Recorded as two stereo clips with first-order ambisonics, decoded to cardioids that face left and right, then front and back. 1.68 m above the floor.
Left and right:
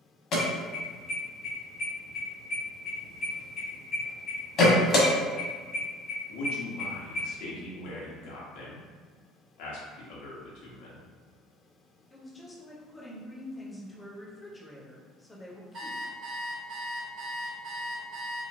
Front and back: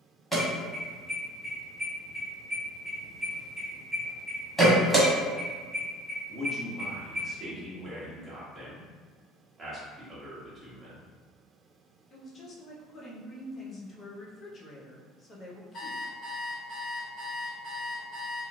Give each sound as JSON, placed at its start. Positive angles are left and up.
{"t": 0.3, "sound": "an alarm", "azimuth_deg": 95, "distance_m": 0.8}
{"t": 6.3, "sound": "a man speaking", "azimuth_deg": 100, "distance_m": 0.9}
{"t": 12.1, "sound": "a woman speaking", "azimuth_deg": 30, "distance_m": 0.5}
{"t": 15.7, "sound": "an alarm clock", "azimuth_deg": -50, "distance_m": 1.1}